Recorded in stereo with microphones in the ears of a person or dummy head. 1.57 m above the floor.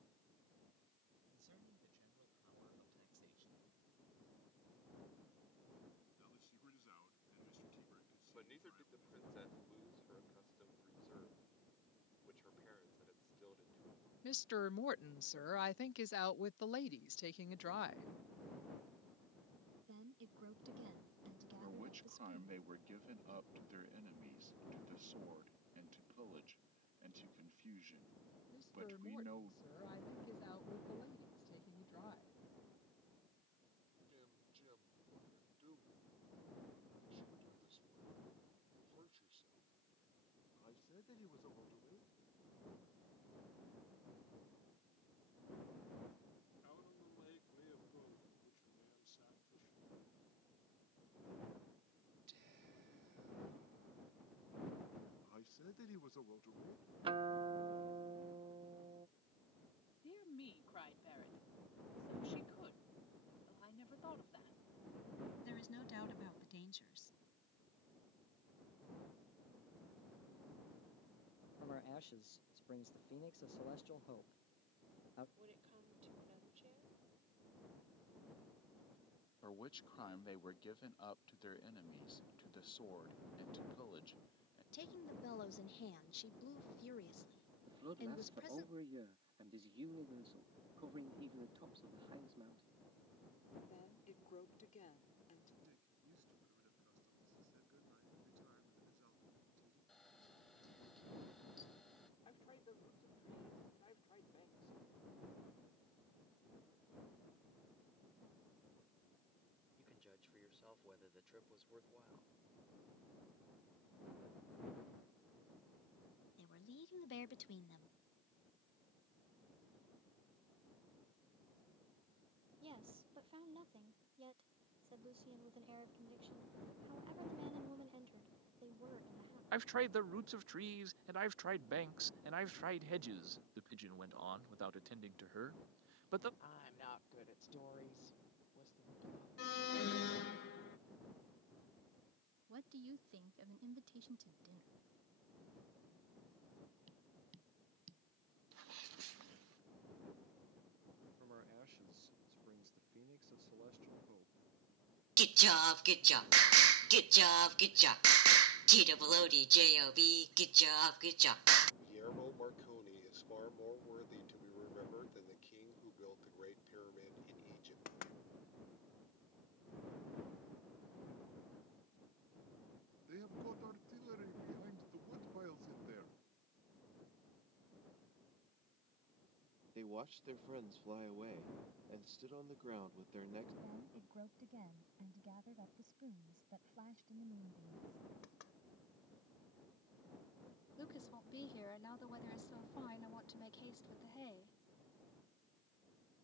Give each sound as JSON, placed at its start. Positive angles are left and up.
{"t": 1.3, "sound": "a man speaking", "side_deg": -75}
{"t": 6.2, "sound": "a man speaking", "side_deg": 85}
{"t": 8.3, "sound": "a man speaking", "side_deg": -5}
{"t": 14.2, "sound": "a woman speaking", "side_deg": 70}
{"t": 19.9, "sound": "a woman speaking", "side_deg": -65}
{"t": 21.6, "sound": "a man speaking", "side_deg": -45}
{"t": 28.5, "sound": "a woman speaking", "side_deg": 25}
{"t": 34.1, "sound": "a man speaking", "side_deg": -25}
{"t": 40.6, "sound": "a man speaking", "side_deg": 20}
{"t": 46.6, "sound": "a man speaking", "side_deg": 85}
{"t": 52.3, "sound": "whispering", "side_deg": -55}
{"t": 55.2, "sound": "a man speaking", "side_deg": 65}
{"t": 57.0, "sound": "a guitar", "side_deg": -30}
{"t": 60.0, "sound": "a woman speaking", "side_deg": 25}
{"t": 65.4, "sound": "a woman speaking", "side_deg": 75}
{"t": 71.6, "sound": "a man speaking", "side_deg": 45}
{"t": 75.4, "sound": "a woman speaking", "side_deg": -30}
{"t": 79.4, "sound": "a man speaking", "side_deg": 20}
{"t": 84.7, "sound": "a woman speaking", "side_deg": 60}
{"t": 87.7, "sound": "a man speaking", "side_deg": -30}
{"t": 93.7, "sound": "a woman speaking", "side_deg": 30}
{"t": 95.6, "sound": "a man speaking", "side_deg": -70}
{"t": 99.9, "sound": "a camera shutter", "side_deg": 10}
{"t": 102.2, "sound": "a man speaking", "side_deg": 25}
{"t": 109.8, "sound": "a man speaking", "side_deg": -5}
{"t": 116.4, "sound": "a woman speaking", "side_deg": 75}
{"t": 122.6, "sound": "a woman speaking", "side_deg": -30}
{"t": 129.5, "sound": "a man speaking", "side_deg": -75}
{"t": 136.4, "sound": "a woman speaking", "side_deg": 45}
{"t": 139.4, "sound": "an alarm", "side_deg": 65}
{"t": 142.5, "sound": "a woman speaking", "side_deg": -70}
{"t": 146.9, "sound": "tapping", "side_deg": -30}
{"t": 148.5, "sound": "a sneeze", "side_deg": -70}
{"t": 151.2, "sound": "a man speaking", "side_deg": -60}
{"t": 155.2, "sound": "singing", "side_deg": -65}
{"t": 161.8, "sound": "a man speaking", "side_deg": 50}
{"t": 167.8, "sound": "knocking", "side_deg": 40}
{"t": 173.1, "sound": "a man speaking", "side_deg": -55}
{"t": 179.8, "sound": "a man speaking", "side_deg": -30}
{"t": 183.6, "sound": "a woman speaking", "side_deg": -45}
{"t": 188.2, "sound": "knocking", "side_deg": 55}
{"t": 190.8, "sound": "a woman speaking", "side_deg": 25}